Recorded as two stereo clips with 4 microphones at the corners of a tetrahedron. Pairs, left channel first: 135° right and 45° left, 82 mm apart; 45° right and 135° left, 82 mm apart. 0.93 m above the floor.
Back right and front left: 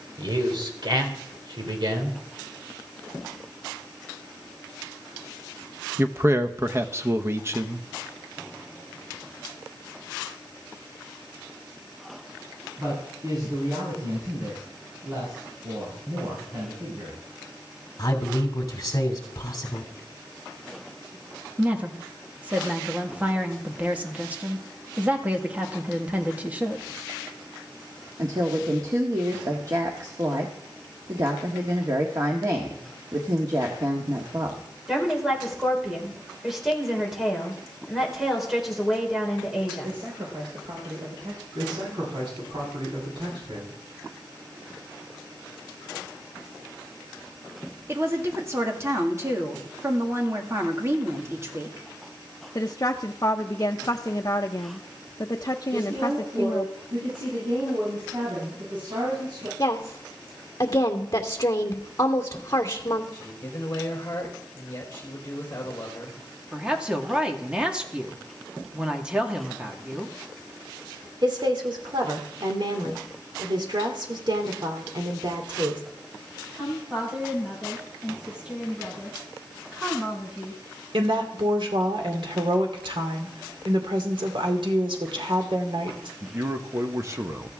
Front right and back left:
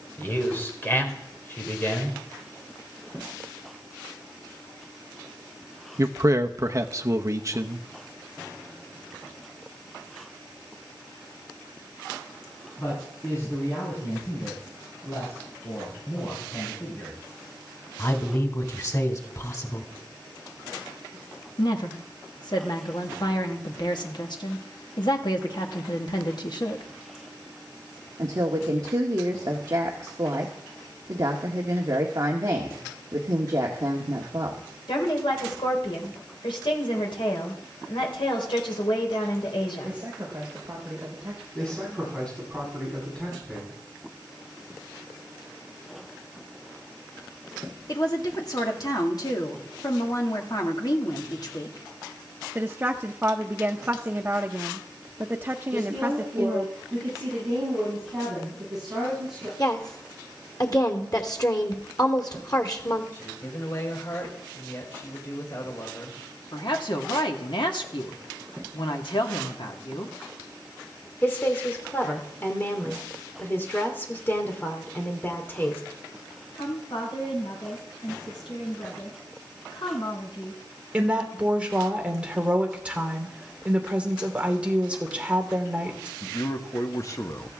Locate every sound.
0.2 s a man speaking: 20° left, 3 m
6.0 s a man speaking: 95° left, 0.9 m
12.8 s a man speaking: 5° left, 6.5 m
18.0 s a man speaking: 90° right, 3 m
21.6 s a woman speaking: 25° right, 1.7 m
28.2 s a woman speaking: 90° left, 1.6 m
34.9 s a woman speaking: 40° right, 4 m
39.8 s a man speaking: 65° left, 4.5 m
41.5 s a man speaking: 35° left, 8.5 m
47.9 s a woman speaking: 10° right, 2 m
52.5 s a woman speaking: 165° right, 0.7 m
55.7 s a woman speaking: 50° left, 9 m
59.6 s a woman speaking: 85° right, 2.5 m
63.1 s a man speaking: 75° right, 4.5 m
66.5 s a woman speaking: 35° right, 1.8 m
71.2 s a woman speaking: 20° left, 3 m
76.5 s a woman speaking: 30° right, 6.5 m
80.9 s a woman speaking: 60° left, 2 m
86.2 s a man speaking: 5° right, 1.3 m